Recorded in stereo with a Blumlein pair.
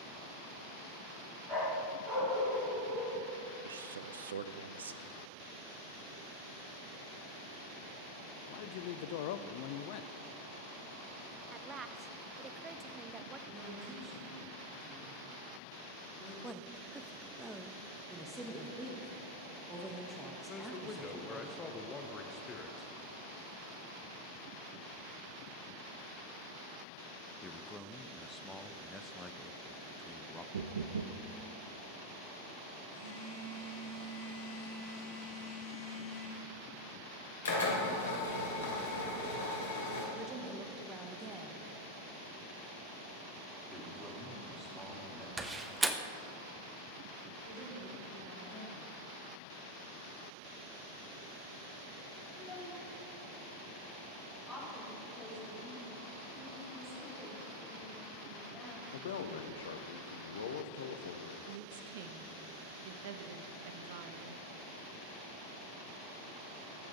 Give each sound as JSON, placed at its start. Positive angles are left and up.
{"t": 1.5, "sound": "a dog barking", "azimuth_deg": -25, "distance_m": 4.5}
{"t": 3.6, "sound": "a man speaking", "azimuth_deg": -65, "distance_m": 0.6}
{"t": 8.5, "sound": "a man speaking", "azimuth_deg": 50, "distance_m": 0.5}
{"t": 11.5, "sound": "a woman speaking", "azimuth_deg": -20, "distance_m": 0.7}
{"t": 13.5, "sound": "a woman speaking", "azimuth_deg": -10, "distance_m": 2.5}
{"t": 16.4, "sound": "a woman speaking", "azimuth_deg": -5, "distance_m": 0.8}
{"t": 18.1, "sound": "a woman speaking", "azimuth_deg": -10, "distance_m": 1.3}
{"t": 20.5, "sound": "a man speaking", "azimuth_deg": 20, "distance_m": 1.0}
{"t": 27.4, "sound": "a man speaking", "azimuth_deg": 10, "distance_m": 0.6}
{"t": 30.5, "sound": "knocking", "azimuth_deg": -70, "distance_m": 0.6}
{"t": 32.9, "sound": "a phone buzzing", "azimuth_deg": 55, "distance_m": 4.0}
{"t": 37.5, "sound": "a drill", "azimuth_deg": 65, "distance_m": 2.5}
{"t": 40.2, "sound": "a woman speaking", "azimuth_deg": -20, "distance_m": 1.4}
{"t": 43.7, "sound": "a man speaking", "azimuth_deg": -10, "distance_m": 3.5}
{"t": 45.4, "sound": "a door slam", "azimuth_deg": -10, "distance_m": 0.9}
{"t": 47.4, "sound": "a woman speaking", "azimuth_deg": -60, "distance_m": 4.0}
{"t": 52.4, "sound": "a child speaking", "azimuth_deg": 20, "distance_m": 2.5}
{"t": 54.5, "sound": "a woman speaking", "azimuth_deg": -5, "distance_m": 5.0}
{"t": 58.9, "sound": "a man speaking", "azimuth_deg": 60, "distance_m": 0.9}
{"t": 61.5, "sound": "a woman speaking", "azimuth_deg": -55, "distance_m": 0.9}